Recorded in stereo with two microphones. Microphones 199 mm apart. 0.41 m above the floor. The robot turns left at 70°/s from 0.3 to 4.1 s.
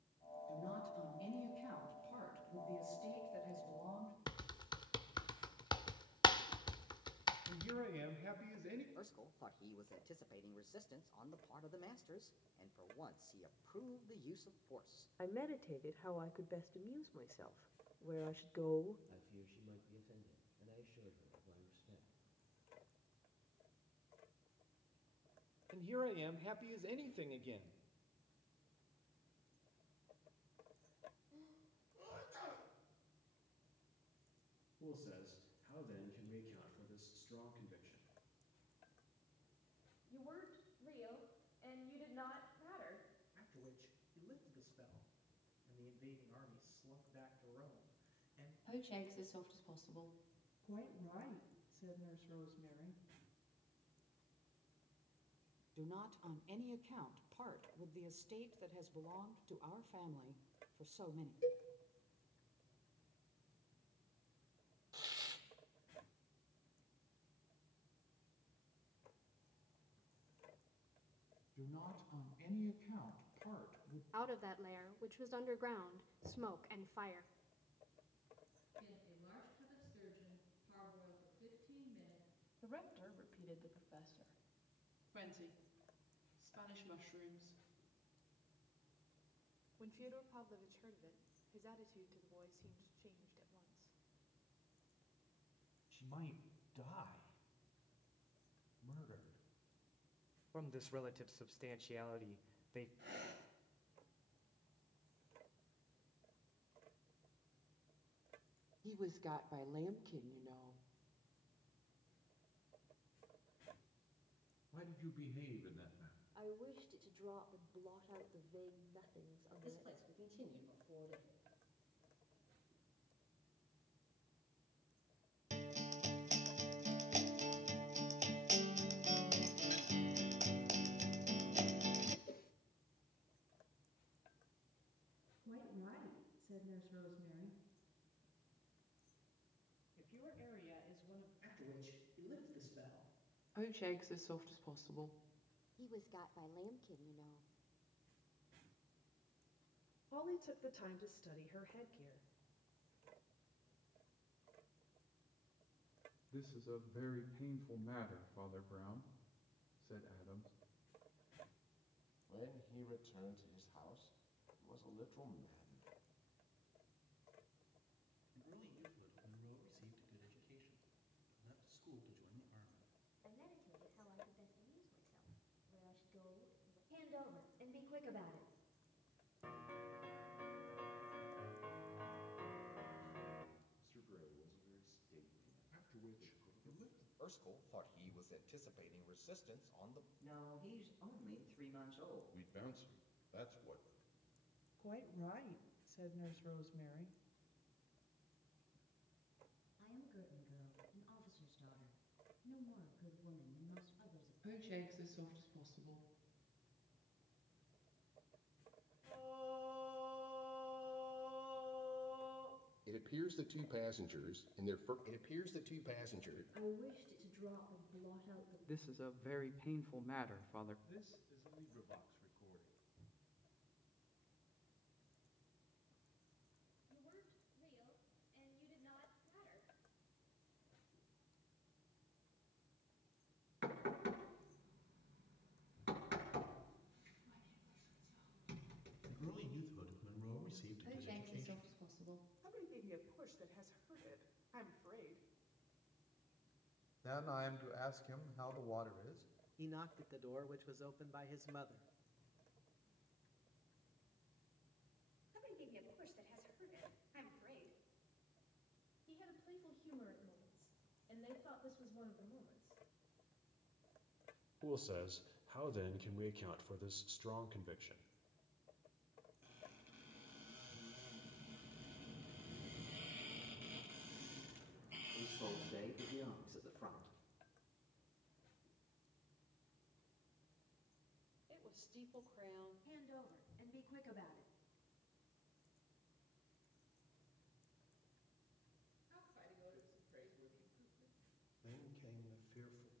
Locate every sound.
0.5 s a woman speaking: 80° left, 8 m; by 4.2 s 175° right, 8 m
4.3 s typing on a keyboard: 20° left (ahead or behind), 0.5 m
7.5 s a man speaking: 60° right (ahead or behind), 1.8 m
8.9 s a man speaking: 20° left (ahead or behind), 0.8 m
15.2 s a woman speaking: 10° left (ahead or behind), 0.8 m
19.1 s a man speaking: 45° right (ahead or behind), 2 m
25.7 s a man speaking: 25° right (ahead or behind), 0.9 m
31.3 s a sneeze: 10° right (ahead or behind), 8.5 m
34.8 s a man speaking: 50° left (ahead or behind), 6 m
40.1 s a woman speaking: 15° left (ahead or behind), 2.5 m
43.4 s a man speaking: 15° right (ahead or behind), 5 m
48.6 s a woman speaking: 30° left (ahead or behind), 3 m
50.6 s a woman speaking: 45° left (ahead or behind), 6.5 m
55.8 s a woman speaking: 30° right (ahead or behind), 0.9 m
61.4 s a cowbell: 80° left, 2 m
64.9 s a hiss: 20° right (ahead or behind), 1.0 m
71.6 s a woman speaking: 55° left (ahead or behind), 3.5 m
74.1 s a woman speaking: 15° right (ahead or behind), 0.8 m
76.2 s knocking: 55° right (ahead or behind), 1.2 m
78.8 s a woman speaking: 75° right (ahead or behind), 9 m
82.6 s a woman speaking: 5° left (ahead or behind), 2.5 m
85.1 s a woman speaking: 75° right (ahead or behind), 3.5 m
89.8 s a woman speaking: 15° right (ahead or behind), 1.6 m
95.9 s a man speaking: 30° left (ahead or behind), 2.5 m
100.5 s a man speaking: 5° right (ahead or behind), 0.9 m
103.0 s breathing: 65° right (ahead or behind), 1.7 m
108.8 s a woman speaking: 20° right (ahead or behind), 1.0 m
114.7 s a man speaking: 15° left (ahead or behind), 4.5 m
116.3 s a woman speaking: 25° right (ahead or behind), 1.3 m
119.5 s a man speaking: 30° right (ahead or behind), 5 m
125.5 s a guitar: 35° right (ahead or behind), 0.6 m
132.3 s a whoosh: 50° left (ahead or behind), 0.6 m
135.4 s a woman speaking: 70° right (ahead or behind), 4.5 m
140.0 s a woman speaking: 45° left (ahead or behind), 7 m
141.4 s a man speaking: 70° right (ahead or behind), 9 m
143.6 s a woman speaking: 10° left (ahead or behind), 1.2 m
145.8 s a woman speaking: 20° left (ahead or behind), 0.8 m
150.1 s a woman speaking: 45° left (ahead or behind), 1.3 m
156.3 s a man speaking: 25° left (ahead or behind), 1.8 m
162.3 s a man speaking: 30° left (ahead or behind), 2.5 m
168.3 s a man speaking: 55° right (ahead or behind), 2.5 m
173.2 s a woman speaking: 5° left (ahead or behind), 4.5 m
176.9 s a woman speaking: 55° right (ahead or behind), 2.5 m
179.4 s a piano: 10° right (ahead or behind), 2.0 m
183.8 s a man speaking: 15° left (ahead or behind), 6 m
185.7 s a man speaking: 50° left (ahead or behind), 4 m
187.2 s a man speaking: 30° left (ahead or behind), 1.6 m
190.2 s a man speaking: 5° left (ahead or behind), 7.5 m
192.3 s a man speaking: 55° left (ahead or behind), 2 m
194.8 s a woman speaking: 50° left (ahead or behind), 1.6 m
199.8 s a woman speaking: 75° left (ahead or behind), 4.5 m
204.4 s a woman speaking: 65° right (ahead or behind), 5.5 m
209.1 s singing: 5° right (ahead or behind), 2 m
212.9 s a man speaking: 25° right (ahead or behind), 1.0 m
215.1 s a man speaking: 35° left (ahead or behind), 1.8 m
216.5 s a woman speaking: 70° right (ahead or behind), 5 m
218.7 s a man speaking: 10° left (ahead or behind), 1.0 m
220.8 s a man speaking: 70° left (ahead or behind), 2 m
226.9 s a woman speaking: 40° left (ahead or behind), 6.5 m
233.6 s knocking: 65° right (ahead or behind), 2.5 m
239.1 s a man speaking: 35° left (ahead or behind), 4 m
240.8 s a woman speaking: 50° right (ahead or behind), 2.5 m
242.4 s a woman speaking: 15° right (ahead or behind), 1.9 m
247.0 s a man speaking: 15° left (ahead or behind), 1.7 m
249.6 s a man speaking: 15° right (ahead or behind), 0.8 m
255.3 s a woman speaking: 50° right (ahead or behind), 3 m
259.1 s a woman speaking: 30° left (ahead or behind), 2.5 m
264.6 s a man speaking: 25° right (ahead or behind), 1.2 m
269.4 s a squeak: 10° right (ahead or behind), 5 m
275.1 s a man speaking: 10° left (ahead or behind), 9.5 m
281.5 s a woman speaking: 25° right (ahead or behind), 2 m
282.9 s a woman speaking: 55° left (ahead or behind), 2.5 m
289.1 s a woman speaking: 50° right (ahead or behind), 6.5 m
291.6 s a man speaking: 30° left (ahead or behind), 3.5 m